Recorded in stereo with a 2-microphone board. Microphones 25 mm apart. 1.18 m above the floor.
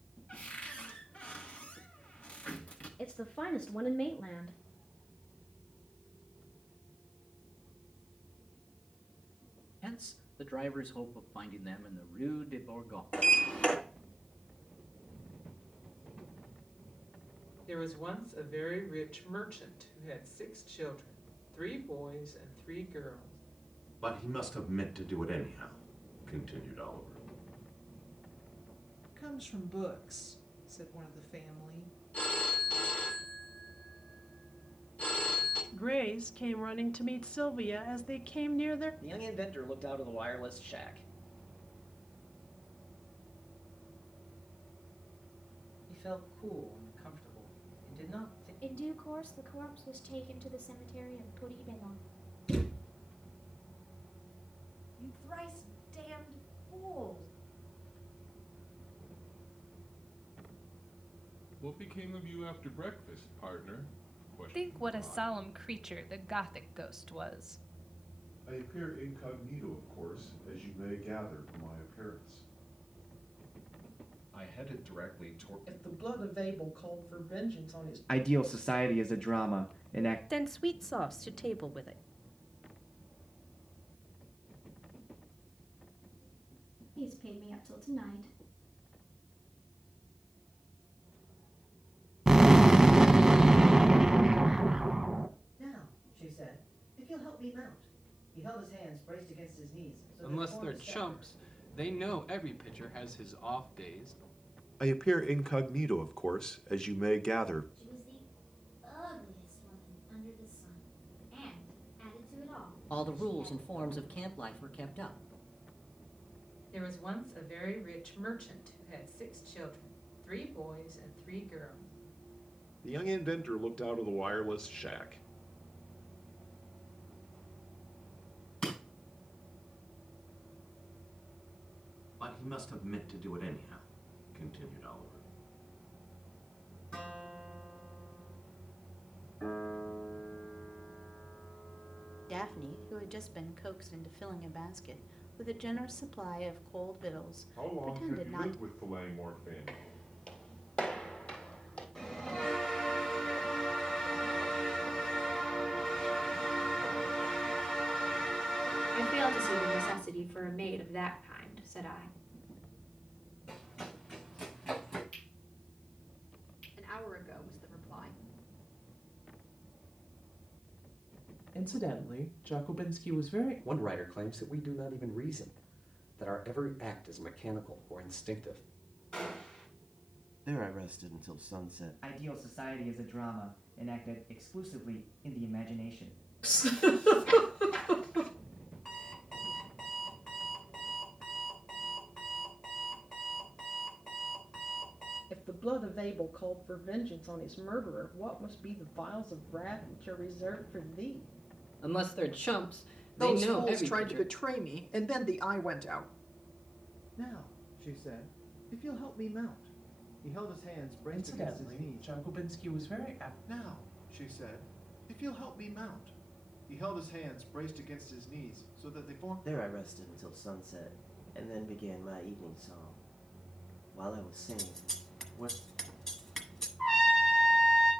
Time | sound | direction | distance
0.3 | a cupboard door | 70° left (ahead or behind) | 1.2 m
3.0 | a woman speaking | 50° left (ahead or behind) | 0.8 m
9.8 | a man speaking | 65° left (ahead or behind) | 1.3 m
13.1 | a sliding door | 75° left (ahead or behind) | 3 m
17.7 | a woman speaking | 55° left (ahead or behind) | 3 m
24.0 | a man speaking | 20° left (ahead or behind) | 4 m
29.2 | a woman speaking | 10° left (ahead or behind) | 2 m
32.1 | a phone ringing | 75° left (ahead or behind) | 1.4 m
35.7 | a woman speaking | 40° left (ahead or behind) | 0.6 m
39.0 | a man speaking | 55° left (ahead or behind) | 1.5 m
45.9 | a man speaking | 25° left (ahead or behind) | 6.5 m
48.6 | a woman speaking | 90° left | 2 m
52.5 | a thud | 25° left (ahead or behind) | 4.5 m
55.0 | a woman speaking | 35° left (ahead or behind) | 3.5 m
61.6 | a man speaking | 70° left (ahead or behind) | 1.0 m
64.5 | a woman speaking | 20° right (ahead or behind) | 0.6 m
68.5 | a man speaking | 45° left (ahead or behind) | 5.5 m
74.3 | a man speaking | 35° left (ahead or behind) | 3.5 m
75.7 | a woman speaking | 50° left (ahead or behind) | 5 m
78.1 | a man speaking | 40° left (ahead or behind) | 0.6 m
80.3 | a woman speaking | 10° left (ahead or behind) | 0.5 m
87.0 | a woman speaking | 20° left (ahead or behind) | 2.5 m
92.3 | an explosion | 25° right (ahead or behind) | 0.7 m
95.6 | a man speaking | 40° left (ahead or behind) | 5.5 m
100.2 | a man speaking | 35° left (ahead or behind) | 0.9 m
104.8 | a man speaking | 30° left (ahead or behind) | 0.7 m
107.8 | a woman speaking | 50° left (ahead or behind) | 4.5 m
112.9 | a man speaking | 75° left (ahead or behind) | 1.3 m
116.7 | a woman speaking | 50° left (ahead or behind) | 4 m
122.8 | a man speaking | 30° left (ahead or behind) | 1.0 m
128.6 | breaking glass | 30° left (ahead or behind) | 5 m
132.2 | a man speaking | 25° left (ahead or behind) | 4 m
136.9 | a guitar | 40° left (ahead or behind) | 6 m
139.4 | a piano | 50° left (ahead or behind) | 4.5 m
142.3 | a woman speaking | 25° left (ahead or behind) | 0.9 m
147.6 | a man speaking | 45° left (ahead or behind) | 3 m
149.7 | footsteps | 20° left (ahead or behind) | 1.4 m
151.9 | a bell | 25° left (ahead or behind) | 2 m
158.9 | a woman speaking | 75° left (ahead or behind) | 3 m
163.5 | running footsteps | 35° left (ahead or behind) | 6 m
165.1 | cutlery clinking | 30° left (ahead or behind) | 6.5 m
166.8 | a woman speaking | 55° left (ahead or behind) | 3.5 m
171.6 | a woman speaking | 80° left | 1.2 m
173.7 | a man speaking | 35° left (ahead or behind) | 1.6 m
179.1 | a gunshot | 40° left (ahead or behind) | 3 m
180.5 | a man speaking | 80° right | 0.6 m
182.0 | a man speaking | 15° left (ahead or behind) | 1.6 m
186.4 | a giggle | 75° left (ahead or behind) | 1.7 m
188.8 | an alarm clock | 30° left (ahead or behind) | 2.5 m
195.3 | a woman speaking | 50° left (ahead or behind) | 0.8 m
201.8 | a man speaking | 80° left | 1.7 m
203.2 | a woman speaking | 35° left (ahead or behind) | 1.0 m
207.2 | a man speaking | 80° left | 1.0 m
211.1 | a woman speaking | 35° left (ahead or behind) | 5 m
213.5 | a man speaking | 70° left (ahead or behind) | 2.5 m
219.4 | a man speaking | 50° left (ahead or behind) | 0.9 m
224.5 | scissors | 25° left (ahead or behind) | 1.1 m
226.8 | a trumpet | 30° left (ahead or behind) | 5.5 m